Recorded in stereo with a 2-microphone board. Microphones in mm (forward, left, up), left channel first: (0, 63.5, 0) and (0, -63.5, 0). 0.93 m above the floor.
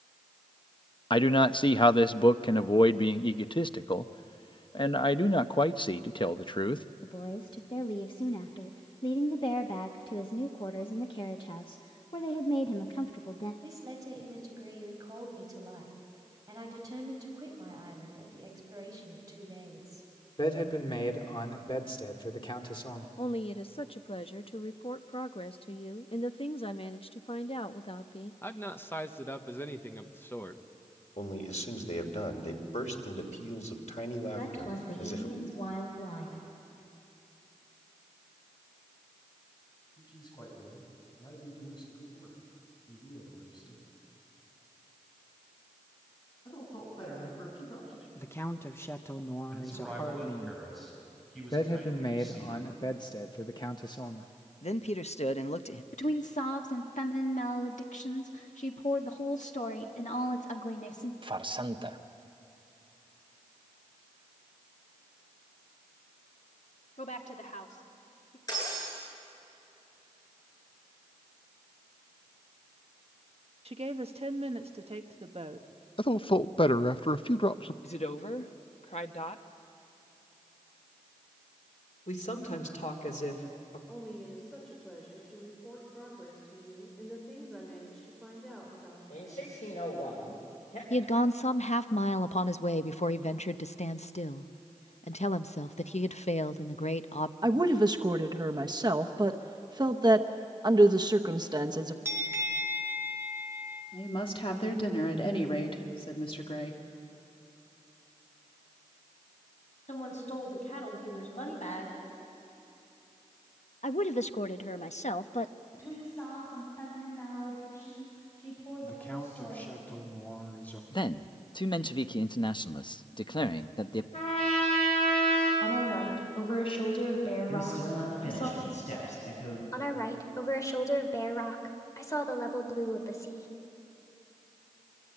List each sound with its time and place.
1.1 s a man speaking: 40° left (ahead or behind), 0.6 m
7.0 s a woman speaking: 40° left (ahead or behind), 1.0 m
13.6 s a woman speaking: 30° right (ahead or behind), 5 m
20.4 s a man speaking: 40° left (ahead or behind), 1.9 m
23.2 s a woman speaking: 50° left (ahead or behind), 0.8 m
28.4 s a man speaking: 15° left (ahead or behind), 1.0 m
31.2 s a man speaking: 65° left (ahead or behind), 2.5 m
34.4 s a woman speaking: 75° left (ahead or behind), 3 m
40.0 s a man speaking: 35° left (ahead or behind), 7.5 m
46.5 s a man speaking: 40° left (ahead or behind), 6.5 m
48.1 s a man speaking: 20° left (ahead or behind), 0.7 m
49.5 s a man speaking: centre (ahead or behind), 7 m
51.5 s a man speaking: 35° left (ahead or behind), 0.9 m
54.6 s a man speaking: 60° left (ahead or behind), 0.8 m
55.9 s a woman speaking: 75° left (ahead or behind), 1.6 m
61.2 s a man speaking: 40° right (ahead or behind), 1.0 m
67.0 s a woman speaking: 70° left (ahead or behind), 2 m
68.5 s breaking glass: 30° left (ahead or behind), 9 m
73.7 s a woman speaking: 50° right (ahead or behind), 1.2 m
76.0 s a man speaking: 45° left (ahead or behind), 0.6 m
77.8 s a woman speaking: 60° left (ahead or behind), 1.1 m
82.1 s a man speaking: 70° left (ahead or behind), 2.5 m
83.9 s a woman speaking: 5° left (ahead or behind), 3.5 m
89.1 s a man speaking: 75° left (ahead or behind), 4 m
90.9 s a woman speaking: 65° left (ahead or behind), 0.7 m
97.4 s a woman speaking: 35° right (ahead or behind), 0.9 m
102.0 s a bell: 20° right (ahead or behind), 1.9 m
103.9 s a woman speaking: 45° left (ahead or behind), 2.5 m
109.9 s a woman speaking: 70° left (ahead or behind), 6 m
113.8 s a woman speaking: 65° left (ahead or behind), 0.8 m
115.7 s a woman speaking: 20° left (ahead or behind), 6 m
118.8 s a man speaking: 15° left (ahead or behind), 2.5 m
120.9 s a man speaking: 40° left (ahead or behind), 0.7 m
124.1 s a trumpet: 50° left (ahead or behind), 7.5 m
125.6 s a woman speaking: 45° left (ahead or behind), 4.5 m
127.5 s a man speaking: 70° left (ahead or behind), 7.5 m
129.7 s a woman speaking: 25° left (ahead or behind), 2.5 m